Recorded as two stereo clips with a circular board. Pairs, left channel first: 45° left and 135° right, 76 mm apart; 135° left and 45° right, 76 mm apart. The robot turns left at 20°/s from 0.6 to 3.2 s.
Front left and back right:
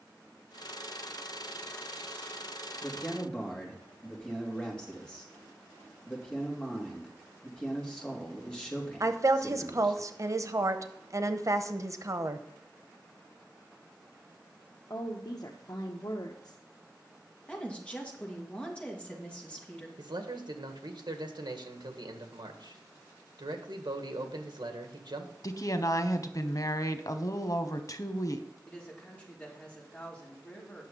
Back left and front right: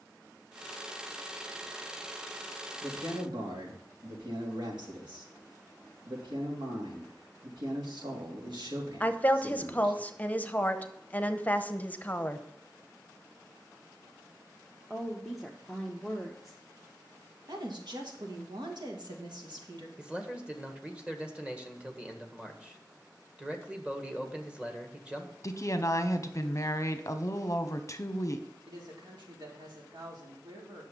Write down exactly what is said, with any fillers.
The piano bard, the piano rhapsodist, the piano mind, the piano soul is Chopin. I felt his pulse and his heart and unfastened his collar. Oh, these are fine words. That is just what he wanted, said Missus Peters. His letters did not reach their destination till the end of March. Directly Bodie opened his letter, he jumped. Dickie and I had been married a little over two weeks. It is a country that has a thousand rivers.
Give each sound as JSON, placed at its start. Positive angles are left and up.
{"t": 2.8, "sound": "a man speaking", "azimuth_deg": -25, "distance_m": 2.5}
{"t": 9.0, "sound": "a woman speaking", "azimuth_deg": -165, "distance_m": 0.8}
{"t": 14.9, "sound": "a woman speaking", "azimuth_deg": 40, "distance_m": 0.9}
{"t": 17.5, "sound": "a woman speaking", "azimuth_deg": -30, "distance_m": 2.0}
{"t": 20.0, "sound": "a man speaking", "azimuth_deg": -120, "distance_m": 1.6}
{"t": 25.4, "sound": "a woman speaking", "azimuth_deg": 85, "distance_m": 0.9}
{"t": 28.7, "sound": "a woman speaking", "azimuth_deg": -30, "distance_m": 3.0}